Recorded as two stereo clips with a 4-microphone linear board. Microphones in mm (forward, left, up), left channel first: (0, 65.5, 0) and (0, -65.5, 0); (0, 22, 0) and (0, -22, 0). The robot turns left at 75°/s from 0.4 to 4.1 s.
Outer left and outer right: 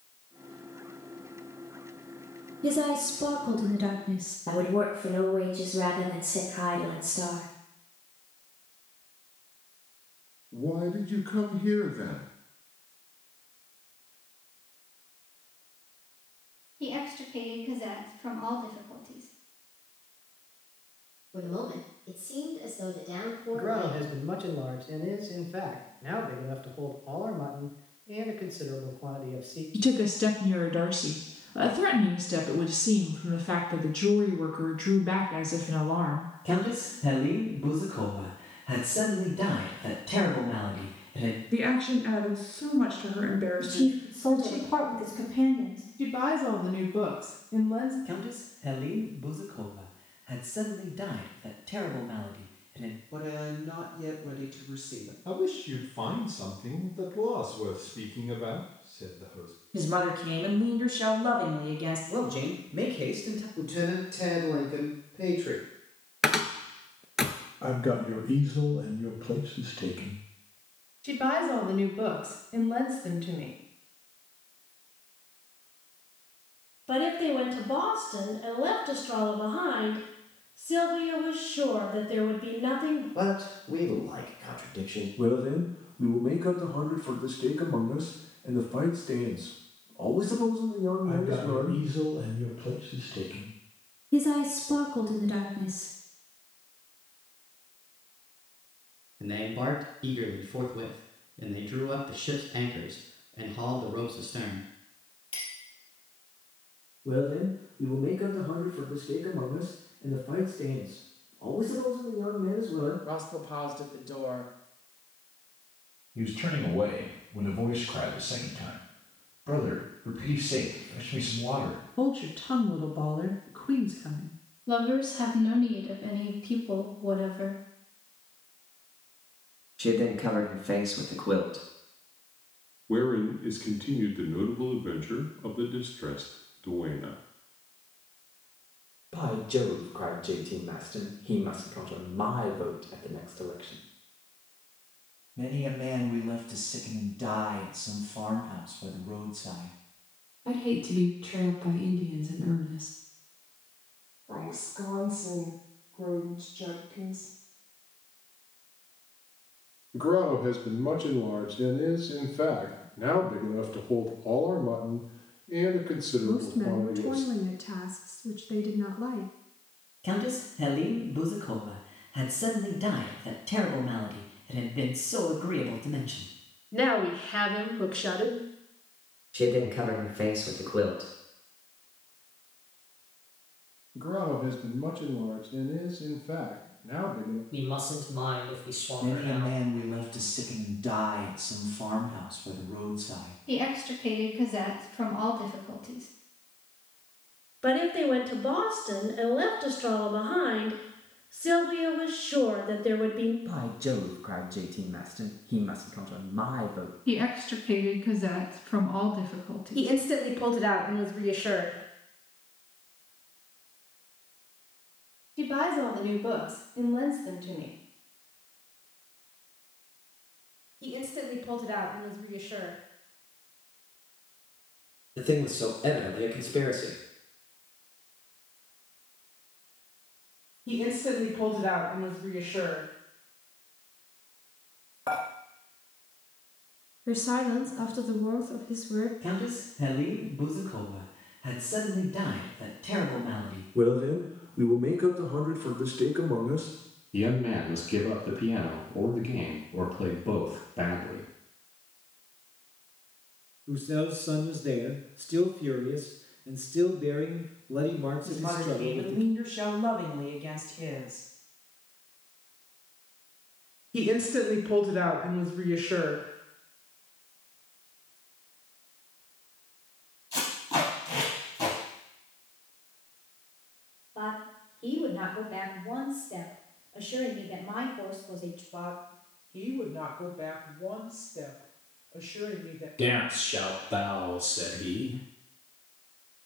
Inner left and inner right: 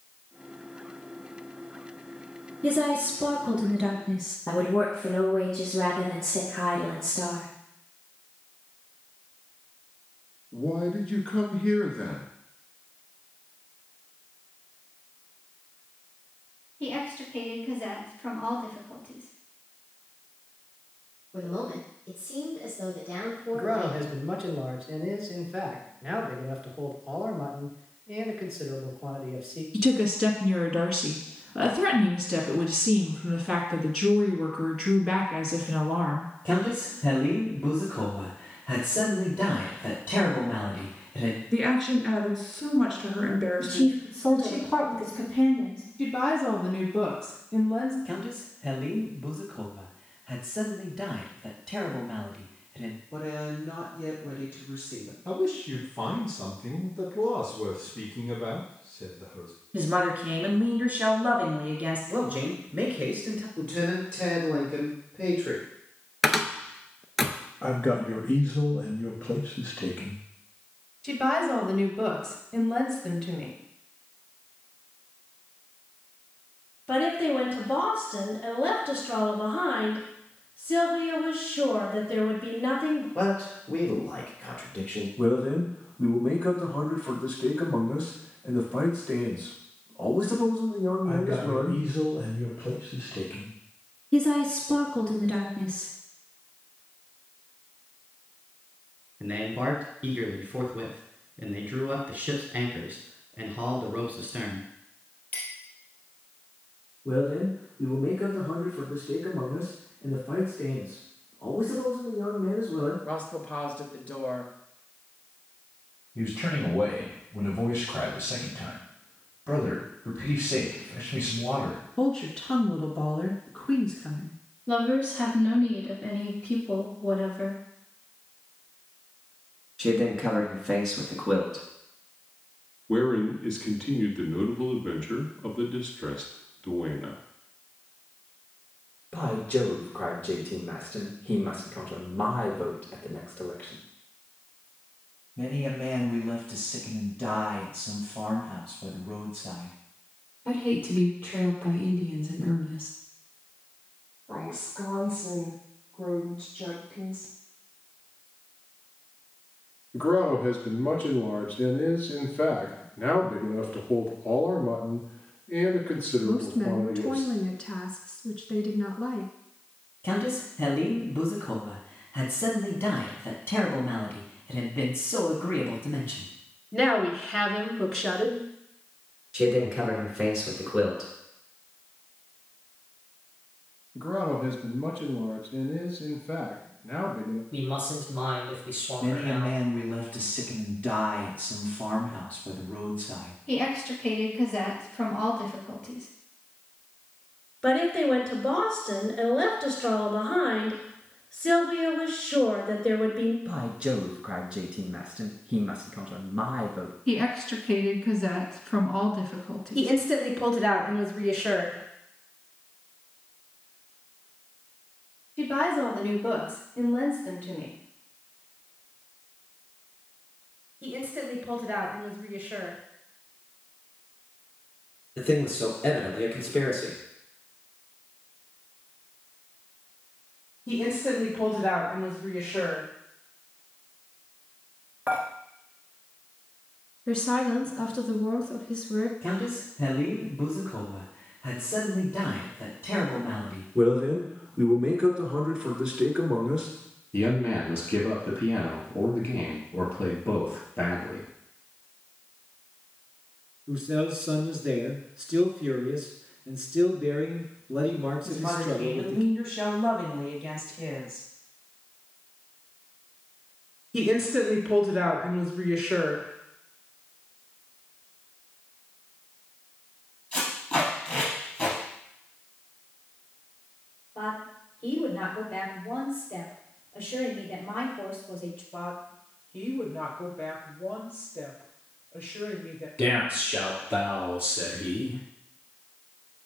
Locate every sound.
2.6 s a woman speaking: 75° right, 2 m; by 4.4 s 175° left, 2 m
4.5 s a woman speaking: 25° left (ahead or behind), 4 m
10.5 s a man speaking: 20° left (ahead or behind), 1.4 m
16.8 s a woman speaking: 40° left (ahead or behind), 2.5 m
21.3 s a woman speaking: 35° left (ahead or behind), 3.5 m
23.5 s a man speaking: 10° right (ahead or behind), 1.6 m
29.7 s a woman speaking: 5° left (ahead or behind), 1.4 m
36.5 s a man speaking: 50° left (ahead or behind), 3 m
41.5 s a woman speaking: 5° left (ahead or behind), 1.6 m
43.6 s a woman speaking: 30° left (ahead or behind), 4 m
46.0 s a woman speaking: 20° left (ahead or behind), 3 m
48.0 s a man speaking: centre (ahead or behind), 1.7 m
53.1 s a woman speaking: 40° left (ahead or behind), 2.5 m
55.2 s a man speaking: 20° left (ahead or behind), 2.5 m
59.7 s a woman speaking: 30° right (ahead or behind), 1.4 m
62.1 s a man speaking: 25° right (ahead or behind), 1.7 m
63.6 s a man speaking: 30° left (ahead or behind), 2 m
66.2 s a cupboard door: 5° right (ahead or behind), 0.5 m
67.6 s a man speaking: 30° left (ahead or behind), 1.2 m
71.0 s a woman speaking: 10° left (ahead or behind), 1.9 m
76.9 s a woman speaking: 50° left (ahead or behind), 3 m
83.2 s a man speaking: 30° left (ahead or behind), 2 m
85.2 s a man speaking: 35° left (ahead or behind), 3 m
91.0 s a man speaking: 55° left (ahead or behind), 2 m
94.1 s a woman speaking: 20° left (ahead or behind), 1.6 m
99.2 s a man speaking: 35° right (ahead or behind), 1.7 m
105.3 s a clink: 45° left (ahead or behind), 2.0 m
107.0 s a man speaking: 40° left (ahead or behind), 2.5 m
113.0 s a woman speaking: 35° left (ahead or behind), 1.3 m
116.2 s a man speaking: 50° left (ahead or behind), 3 m
122.0 s a woman speaking: 15° left (ahead or behind), 1.1 m
124.7 s a woman speaking: 35° left (ahead or behind), 2.5 m
129.8 s a man speaking: centre (ahead or behind), 1.1 m
132.9 s a man speaking: 15° left (ahead or behind), 1.4 m
139.1 s a man speaking: 30° left (ahead or behind), 1.6 m
145.4 s a man speaking: 35° left (ahead or behind), 3.5 m
150.4 s a woman speaking: 40° left (ahead or behind), 3 m
154.3 s a woman speaking: 30° left (ahead or behind), 4 m
159.9 s a man speaking: 35° left (ahead or behind), 1.9 m
166.2 s a woman speaking: 20° left (ahead or behind), 1.1 m
170.0 s a man speaking: 55° left (ahead or behind), 2.5 m
176.7 s a woman speaking: 10° left (ahead or behind), 1.1 m
179.3 s a man speaking: 10° right (ahead or behind), 1.9 m
183.9 s a man speaking: 40° left (ahead or behind), 1.9 m
187.5 s a man speaking: 45° left (ahead or behind), 2.5 m
189.0 s a man speaking: 35° left (ahead or behind), 2.5 m
193.5 s a woman speaking: 25° left (ahead or behind), 2.5 m
197.6 s a woman speaking: 10° left (ahead or behind), 1.8 m
203.4 s a man speaking: 25° right (ahead or behind), 1.3 m
207.1 s a woman speaking: 10° left (ahead or behind), 1.1 m
209.8 s a woman speaking: 10° left (ahead or behind), 1.5 m
215.4 s a woman speaking: 45° left (ahead or behind), 2.5 m
220.8 s a woman speaking: 35° right (ahead or behind), 1.6 m
225.2 s a man speaking: 40° left (ahead or behind), 2.5 m
230.7 s a woman speaking: 50° left (ahead or behind), 3 m
235.1 s dishes clattering: 35° right (ahead or behind), 1.2 m
237.1 s a woman speaking: 20° left (ahead or behind), 1.1 m
239.2 s a man speaking: 45° left (ahead or behind), 3 m
243.8 s a man speaking: 20° right (ahead or behind), 1.4 m
247.1 s a man speaking: 55° left (ahead or behind), 2.5 m
253.7 s a man speaking: 15° right (ahead or behind), 1.2 m
258.2 s a woman speaking: centre (ahead or behind), 1.8 m
263.9 s a woman speaking: 10° right (ahead or behind), 1.6 m
270.3 s tape being pulled: 25° left (ahead or behind), 3 m
274.1 s a woman speaking: 45° left (ahead or behind), 3 m
278.7 s a woman speaking: 45° left (ahead or behind), 2.5 m
283.0 s a man speaking: 50° left (ahead or behind), 3.5 m